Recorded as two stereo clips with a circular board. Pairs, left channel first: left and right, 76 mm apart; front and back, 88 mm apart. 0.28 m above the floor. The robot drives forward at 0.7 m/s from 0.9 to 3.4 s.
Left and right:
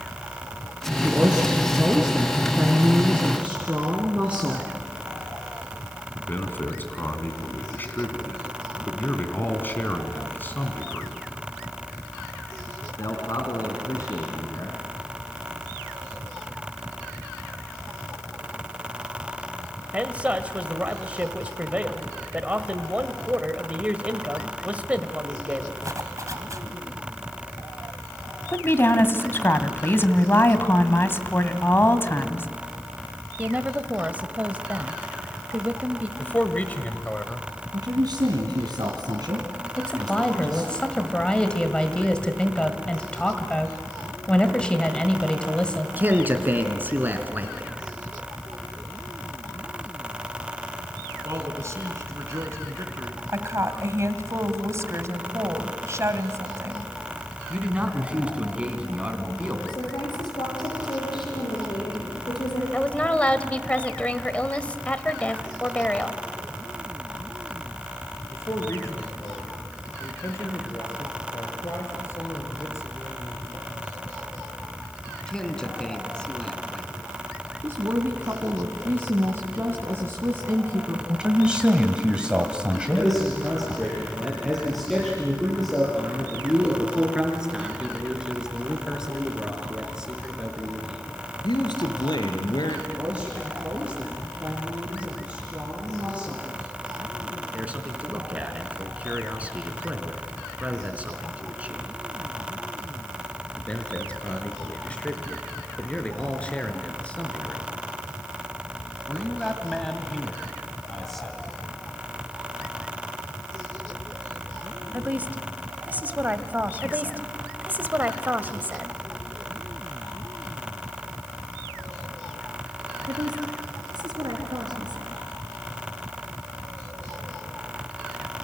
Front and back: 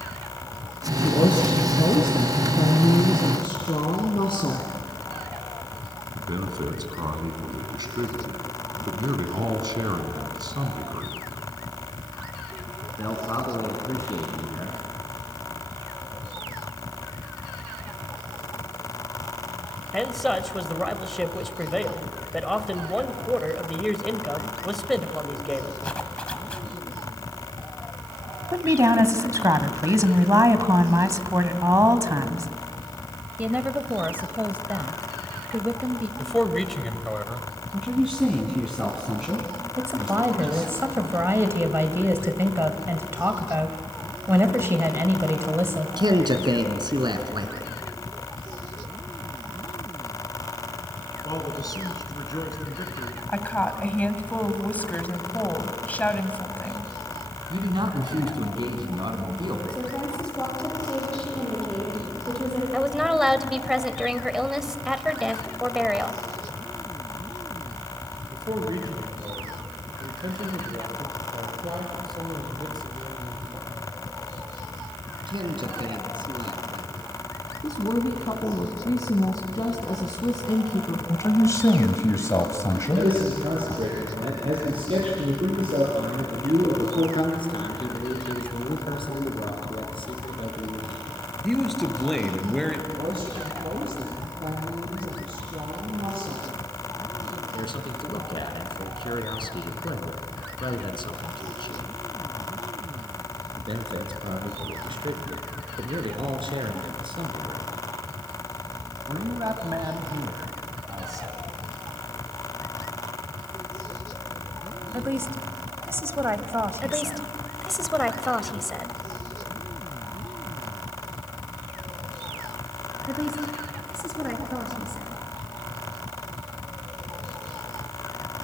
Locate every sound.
1.0 s a woman speaking: 10° right, 4.5 m; by 4.7 s 15° right, 3 m
6.2 s a man speaking: 150° left, 3 m
13.0 s a man speaking: 55° left, 3 m
19.9 s a man speaking: 85° right, 1.4 m
25.8 s a zipper: 75° right, 1.8 m
28.5 s a woman speaking: 140° left, 1.8 m
33.4 s a woman speaking: 130° right, 1.0 m
36.2 s a man speaking: 80° left, 1.3 m
37.7 s a man speaking: 100° right, 3 m
39.8 s a woman speaking: 155° left, 1.7 m
46.0 s a man speaking: 150° right, 3 m
51.2 s a man speaking: 40° right, 3.5 m
53.3 s a woman speaking: 65° right, 2 m
57.5 s a man speaking: 160° right, 3 m
59.7 s a woman speaking: 80° left, 9.5 m
62.7 s a woman speaking: 105° left, 1.2 m
68.3 s a man speaking: 140° left, 5 m
75.3 s a man speaking: 170° left, 3 m
77.6 s a woman speaking: 35° right, 1.9 m
81.1 s a man speaking: 20° right, 1.7 m
82.7 s a man speaking: straight behind, 6 m
87.2 s a man speaking: 10° right, 4.5 m
91.4 s a man speaking: 90° left, 3.5 m
92.9 s a woman speaking: 165° right, 9 m
97.5 s a man speaking: 20° right, 3 m
103.6 s a man speaking: 165° left, 3 m
109.1 s a man speaking: 175° left, 1.6 m
114.9 s a woman speaking: 140° right, 1.4 m
116.8 s a woman speaking: 90° right, 1.2 m
123.1 s a woman speaking: 100° right, 5.5 m